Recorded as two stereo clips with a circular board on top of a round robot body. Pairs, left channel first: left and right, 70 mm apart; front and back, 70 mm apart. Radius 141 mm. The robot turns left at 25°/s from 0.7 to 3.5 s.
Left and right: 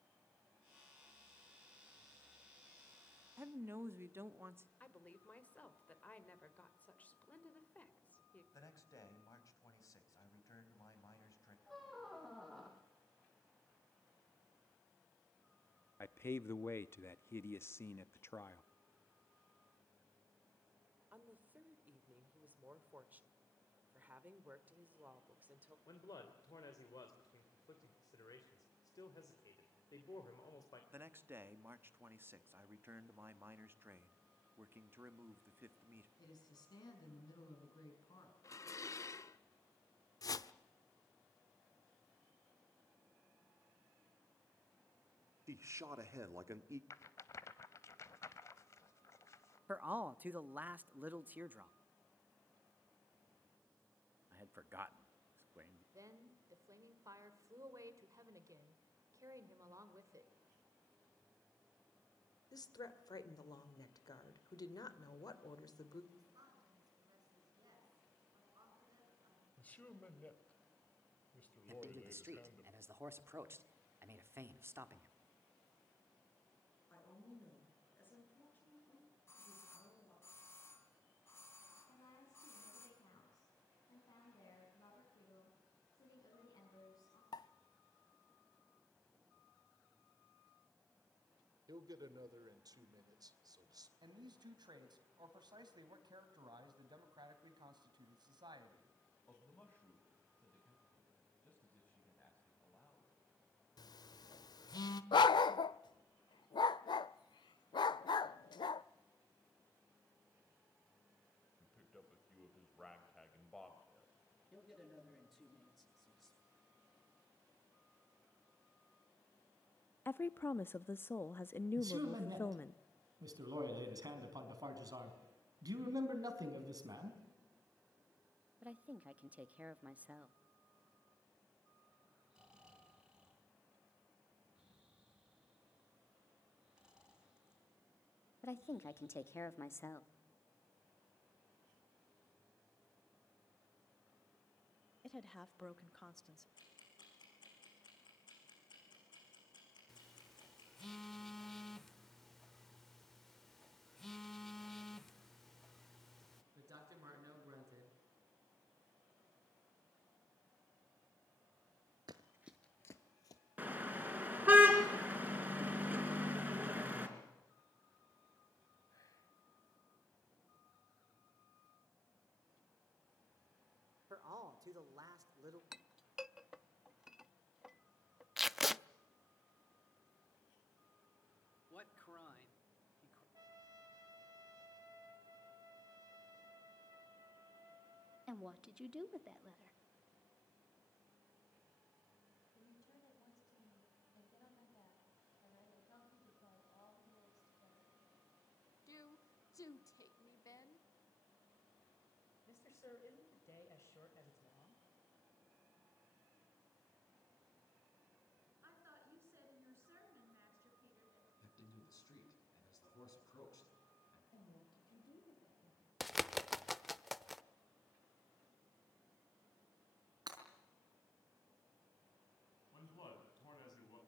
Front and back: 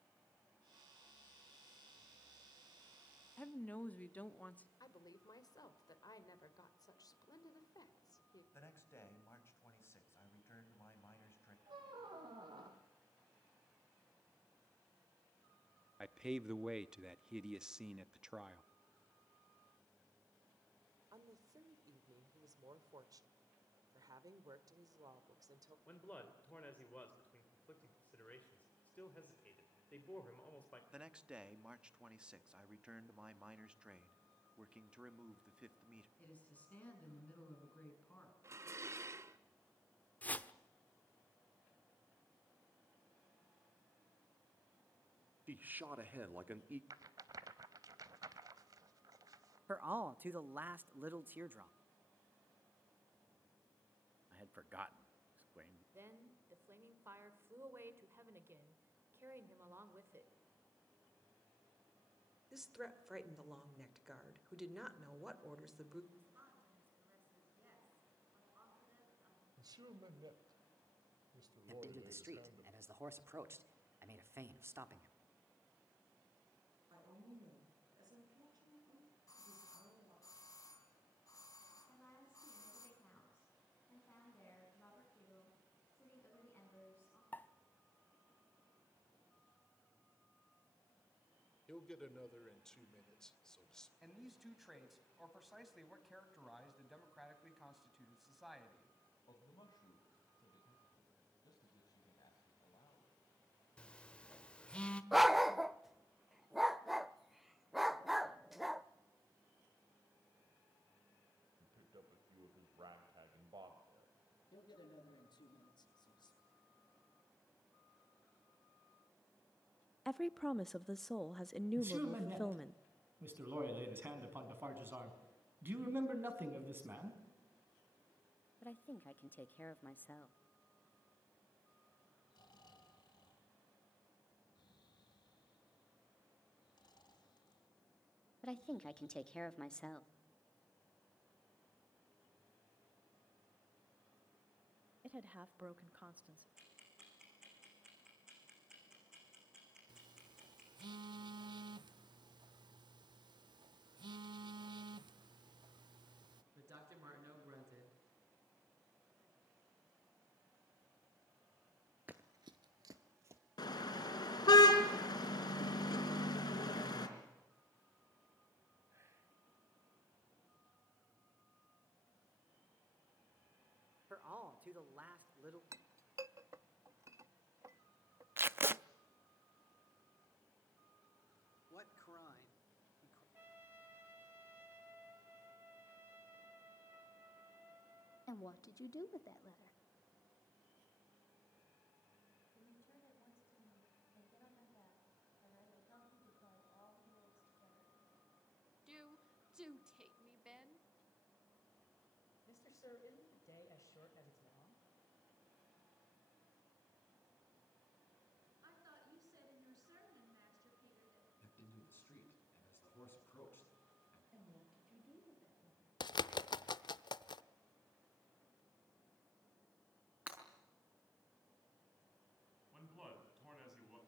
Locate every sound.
3.4 s a woman speaking: 55° right, 1.3 m; by 4.7 s 60° right, 1.3 m
4.8 s a woman speaking: 20° left, 2 m
8.5 s a man speaking: 50° left, 4.5 m
11.7 s a squeak: 175° left, 4 m
16.0 s a man speaking: 105° left, 0.8 m
21.1 s a woman speaking: 155° right, 1.8 m
25.9 s a man speaking: 65° left, 3 m
30.9 s a man speaking: 115° right, 1.5 m
36.2 s a woman speaking: 70° left, 7.5 m
38.4 s dishes clattering: 130° left, 1.2 m
40.2 s a whoosh: 65° left, 1.1 m
45.5 s a man speaking: 125° right, 1.5 m
46.9 s a rattle: 140° left, 0.8 m
49.7 s a man speaking: 140° right, 0.7 m
54.3 s a man speaking: 125° right, 1.0 m
55.9 s a woman speaking: 130° right, 2.5 m
62.5 s a woman speaking: 95° left, 3 m
66.1 s a woman speaking: 120° right, 9 m
69.6 s a man speaking: 160° left, 2.5 m
71.7 s a man speaking: 135° right, 1.7 m
76.9 s a woman speaking: 155° left, 10 m
79.3 s a doorbell: 35° left, 5.5 m
81.9 s a woman speaking: 70° left, 8 m
87.3 s a pop: 65° left, 0.7 m
91.7 s a man speaking: 80° right, 2.5 m
94.0 s a man speaking: 95° right, 3.5 m
99.3 s a man speaking: 20° left, 3.5 m
103.8 s a phone buzzing: 75° left, 1.5 m
105.1 s a dog barking: 90° left, 0.5 m
111.6 s a man speaking: 175° left, 2.5 m
114.5 s a man speaking: 5° left, 8 m
120.0 s a woman speaking: 80° left, 0.7 m
121.8 s a man speaking: 120° right, 4.5 m
128.6 s a woman speaking: 40° right, 1.0 m
132.3 s snoring: 10° right, 5.5 m
138.4 s a woman speaking: 70° left, 1.3 m
145.0 s a woman speaking: 160° left, 0.8 m
146.6 s ticking: 95° left, 9.5 m
149.9 s a phone buzzing: 175° left, 0.6 m
156.6 s a man speaking: 135° right, 8 m
162.1 s running footsteps: 115° right, 0.7 m; by 163.4 s 125° left, 1.1 m
163.6 s a car horn: 20° right, 4.5 m
168.9 s whispering: 125° left, 3.5 m
174.1 s a man speaking: 115° right, 1.8 m
175.7 s a clink: 170° right, 0.7 m
178.4 s tape being pulled: 175° right, 0.7 m
181.7 s a man speaking: 25° left, 2.0 m
183.3 s a trumpet: 125° right, 9 m
188.3 s a woman speaking: 10° right, 1.4 m
192.6 s a woman speaking: 55° left, 5 m
198.9 s a woman speaking: 100° left, 1.8 m
202.5 s a man speaking: 40° left, 2.5 m
208.6 s a woman speaking: 145° right, 7.5 m
211.4 s a man speaking: 60° left, 7.5 m
214.3 s a woman speaking: 100° left, 9.5 m
216.0 s a bird: straight ahead, 0.7 m
220.3 s breaking glass: 110° right, 5 m
222.7 s a man speaking: 95° left, 5.5 m